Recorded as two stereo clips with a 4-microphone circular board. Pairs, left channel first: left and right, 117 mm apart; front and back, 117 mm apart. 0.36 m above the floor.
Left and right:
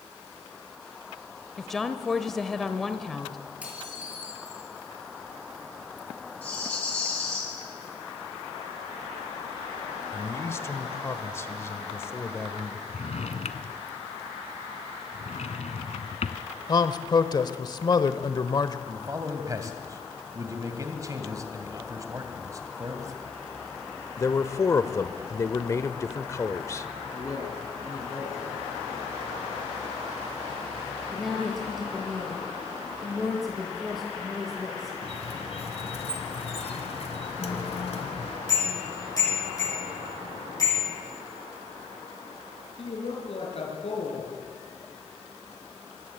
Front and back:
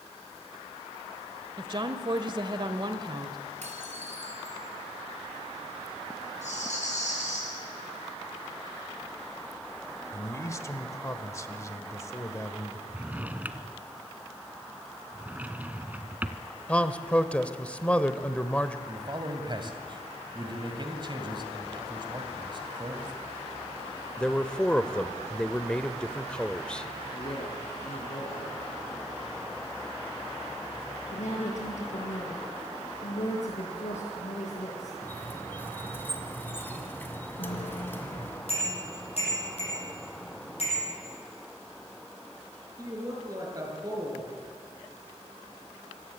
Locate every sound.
1.6 s a woman speaking: 175° left, 1.1 m
3.6 s dishes clattering: 170° right, 5.5 m
6.4 s a rattle: 15° left, 7.5 m
10.1 s a man speaking: 40° left, 1.5 m
12.9 s a drawer: 105° left, 1.0 m
16.7 s a man speaking: 75° left, 1.0 m
18.9 s a man speaking: 145° right, 2 m
24.2 s a man speaking: 75° left, 0.8 m
27.0 s a woman speaking: 30° left, 4.5 m
31.1 s a woman speaking: straight ahead, 8 m
35.0 s a squeak: 70° left, 2 m
37.4 s a bicycle bell: 30° left, 9 m
42.8 s a woman speaking: 120° left, 5.5 m